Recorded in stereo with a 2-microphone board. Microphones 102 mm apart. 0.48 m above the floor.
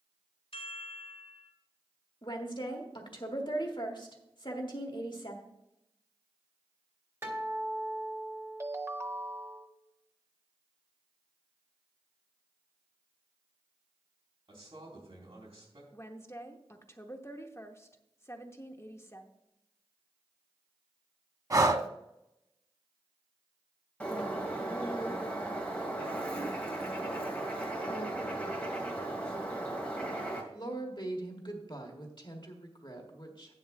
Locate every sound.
0.5 s a chime: 70° left (ahead or behind), 1.3 m
2.2 s a woman speaking: 50° left (ahead or behind), 1.4 m
7.2 s a guitar: 25° right (ahead or behind), 2.5 m
8.6 s a ringtone: 25° right (ahead or behind), 0.7 m
14.5 s a man speaking: 70° right (ahead or behind), 3.5 m
15.9 s a woman speaking: 30° left (ahead or behind), 0.8 m
21.5 s breathing: 35° right (ahead or behind), 0.5 m
24.0 s a bird: 10° left (ahead or behind), 2.0 m
30.5 s a woman speaking: 50° left (ahead or behind), 1.5 m